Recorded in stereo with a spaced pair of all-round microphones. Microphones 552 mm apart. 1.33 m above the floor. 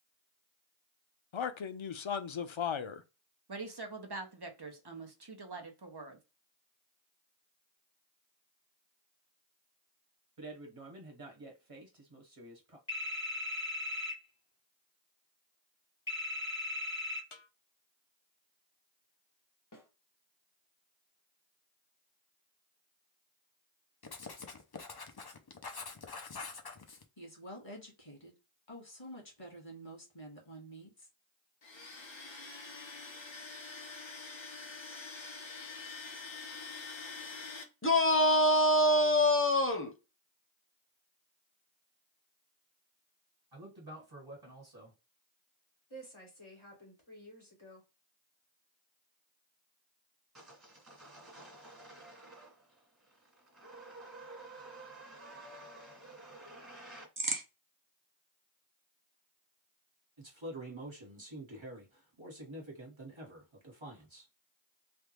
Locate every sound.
1.3 s a man speaking: 60° left (ahead or behind), 0.5 m
3.5 s a woman speaking: 45° right (ahead or behind), 0.8 m
10.4 s a man speaking: 75° right (ahead or behind), 1.2 m
12.9 s a phone ringing: 50° left (ahead or behind), 2 m
17.3 s a snare drum: 65° left (ahead or behind), 0.7 m
19.7 s a snare drum: 35° left (ahead or behind), 0.8 m
24.0 s writing: 45° left (ahead or behind), 0.5 m
27.2 s a woman speaking: 75° left (ahead or behind), 1.5 m
31.6 s a blender: 55° left (ahead or behind), 0.8 m
37.8 s a shout: 25° left (ahead or behind), 0.6 m
43.5 s a man speaking: 45° right (ahead or behind), 1.7 m
45.9 s a woman speaking: 55° left (ahead or behind), 1.9 m
50.4 s sawing: 40° right (ahead or behind), 1.5 m
57.2 s a crack: 40° right (ahead or behind), 0.5 m
60.2 s a man speaking: 55° right (ahead or behind), 1.5 m